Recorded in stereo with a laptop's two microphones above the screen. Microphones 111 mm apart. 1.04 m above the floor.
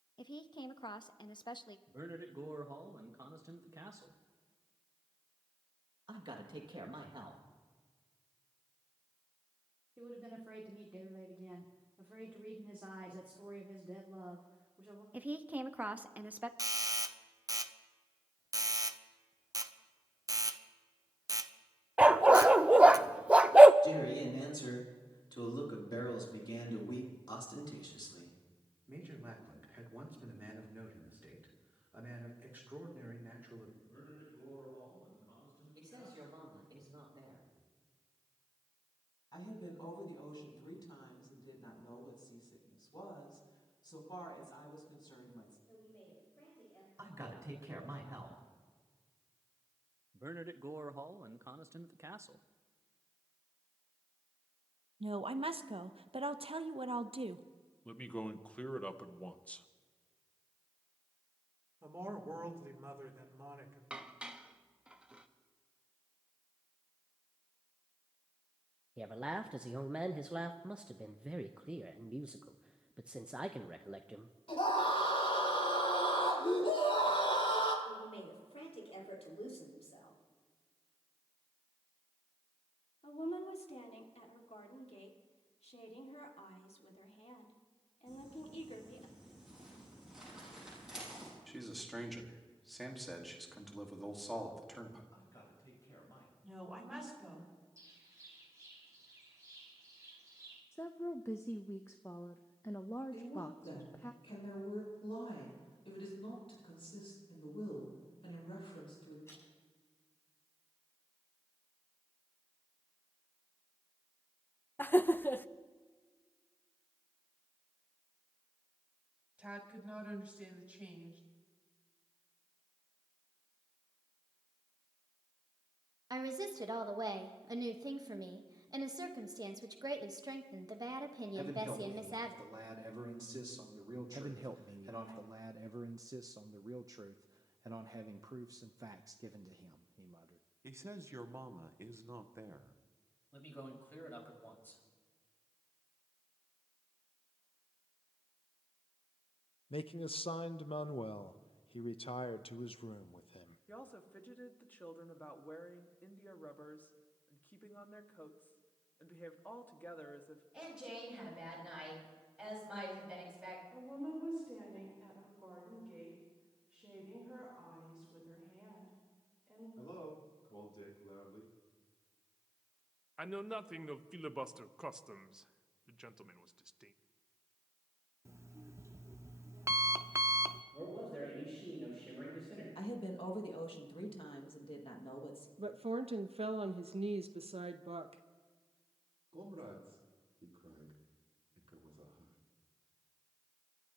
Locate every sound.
0.2 s a woman speaking: 45° left (ahead or behind), 0.9 m
1.9 s a man speaking: 30° right (ahead or behind), 1.3 m
6.1 s a man speaking: 50° right (ahead or behind), 1.9 m
10.0 s a woman speaking: 15° right (ahead or behind), 2 m
15.1 s a woman speaking: 15° right (ahead or behind), 1.1 m
16.6 s a doorbell: 35° right (ahead or behind), 0.6 m
22.0 s a dog barking: 10° right (ahead or behind), 0.6 m
23.8 s a man speaking: 45° left (ahead or behind), 3 m
28.9 s a man speaking: 20° right (ahead or behind), 2.5 m
33.8 s a man speaking: 30° left (ahead or behind), 7 m
35.8 s a man speaking: 40° right (ahead or behind), 4.5 m
39.3 s a woman speaking: 45° left (ahead or behind), 7 m
45.7 s a woman speaking: 25° left (ahead or behind), 5 m
47.0 s a man speaking: 25° right (ahead or behind), 4.5 m
50.1 s a man speaking: 30° right (ahead or behind), 0.5 m
55.0 s a woman speaking: 65° right (ahead or behind), 0.7 m
57.9 s a man speaking: 10° left (ahead or behind), 1.0 m
61.8 s a man speaking: 25° right (ahead or behind), 3 m
63.9 s dishes clattering: 10° right (ahead or behind), 0.6 m
69.0 s a man speaking: 10° right (ahead or behind), 0.7 m
74.5 s a scream: 60° left (ahead or behind), 8.5 m
77.8 s a woman speaking: 80° left, 4.5 m
83.0 s a woman speaking: 85° left, 2 m
88.1 s crumpling: 5° right (ahead or behind), 6.5 m
91.5 s a man speaking: centre (ahead or behind), 1.7 m
95.1 s a man speaking: 35° left (ahead or behind), 5 m
96.4 s a woman speaking: 5° right (ahead or behind), 6.5 m
97.8 s a bird: 30° right (ahead or behind), 3 m
100.7 s a woman speaking: 25° left (ahead or behind), 0.7 m
103.1 s a woman speaking: 60° left (ahead or behind), 9 m
109.3 s a man speaking: 25° left (ahead or behind), 7.5 m
114.8 s laughter: 20° left (ahead or behind), 0.6 m
119.4 s a woman speaking: 10° right (ahead or behind), 7 m
126.1 s a woman speaking: 40° right (ahead or behind), 1.0 m
131.3 s a man speaking: 30° right (ahead or behind), 3.5 m
134.1 s a man speaking: 35° right (ahead or behind), 0.6 m
140.6 s a man speaking: 25° right (ahead or behind), 0.8 m
143.3 s a man speaking: 20° left (ahead or behind), 5 m
149.7 s a man speaking: 60° left (ahead or behind), 0.5 m
153.7 s a woman speaking: 15° left (ahead or behind), 1.6 m
160.5 s a woman speaking: 10° right (ahead or behind), 5 m
163.7 s a woman speaking: 10° right (ahead or behind), 3.5 m
169.8 s a man speaking: 50° left (ahead or behind), 3.5 m
173.2 s a man speaking: 5° right (ahead or behind), 0.9 m
178.2 s an alarm clock: 25° right (ahead or behind), 0.6 m
180.7 s a man speaking: centre (ahead or behind), 5.5 m
182.8 s a woman speaking: 55° left (ahead or behind), 1.8 m
185.6 s a woman speaking: 75° right (ahead or behind), 0.6 m
189.3 s a man speaking: 60° right (ahead or behind), 2 m